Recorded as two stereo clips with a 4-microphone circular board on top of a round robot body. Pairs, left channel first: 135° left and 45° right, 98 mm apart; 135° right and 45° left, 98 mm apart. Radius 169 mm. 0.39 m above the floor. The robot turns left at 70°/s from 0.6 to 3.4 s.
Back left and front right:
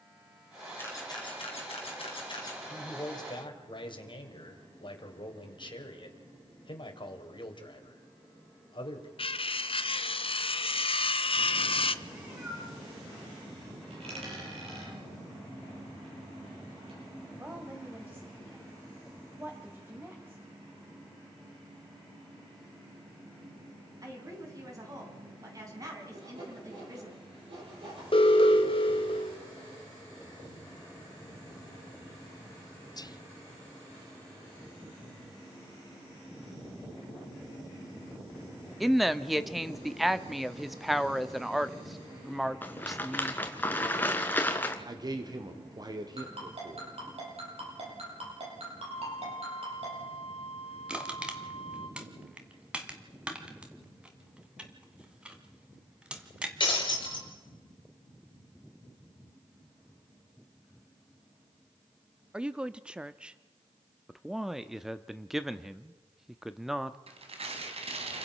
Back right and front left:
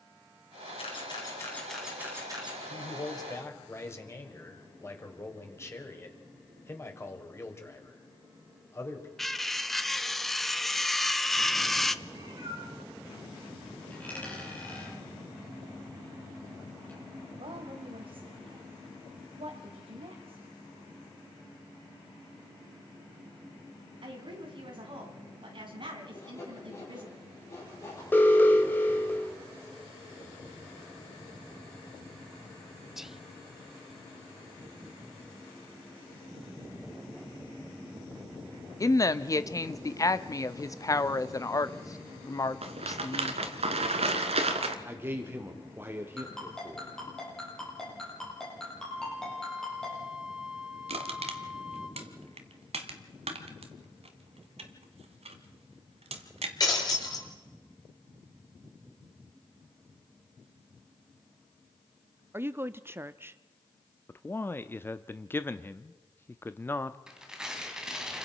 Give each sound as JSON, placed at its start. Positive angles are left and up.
{"t": 0.8, "sound": "a camera shutter", "azimuth_deg": -155, "distance_m": 4.5}
{"t": 2.7, "sound": "a man speaking", "azimuth_deg": -145, "distance_m": 3.0}
{"t": 9.2, "sound": "cutlery clinking", "azimuth_deg": 135, "distance_m": 0.9}
{"t": 12.1, "sound": "a cat meowing", "azimuth_deg": 10, "distance_m": 9.0}
{"t": 13.9, "sound": "a dropped coin", "azimuth_deg": -60, "distance_m": 8.0}
{"t": 17.4, "sound": "a woman speaking", "azimuth_deg": 25, "distance_m": 2.5}
{"t": 24.0, "sound": "a woman speaking", "azimuth_deg": 10, "distance_m": 4.5}
{"t": 26.1, "sound": "sawing", "azimuth_deg": -75, "distance_m": 9.0}
{"t": 28.1, "sound": "an alarm", "azimuth_deg": 155, "distance_m": 2.0}
{"t": 33.0, "sound": "whispering", "azimuth_deg": 130, "distance_m": 1.0}
{"t": 38.8, "sound": "a woman speaking", "azimuth_deg": -135, "distance_m": 1.1}
{"t": 42.6, "sound": "a rattle", "azimuth_deg": 65, "distance_m": 1.3}
{"t": 44.9, "sound": "a man speaking", "azimuth_deg": -15, "distance_m": 1.8}
{"t": 46.2, "sound": "a ringtone", "azimuth_deg": -50, "distance_m": 10.0}
{"t": 48.9, "sound": "a flute", "azimuth_deg": 125, "distance_m": 1.4}
{"t": 50.9, "sound": "crushing", "azimuth_deg": 35, "distance_m": 1.6}
{"t": 56.6, "sound": "breaking glass", "azimuth_deg": 175, "distance_m": 3.5}
{"t": 62.3, "sound": "a woman speaking", "azimuth_deg": 20, "distance_m": 0.8}
{"t": 64.1, "sound": "a man speaking", "azimuth_deg": -125, "distance_m": 0.9}
{"t": 67.1, "sound": "tearing paper", "azimuth_deg": -40, "distance_m": 2.5}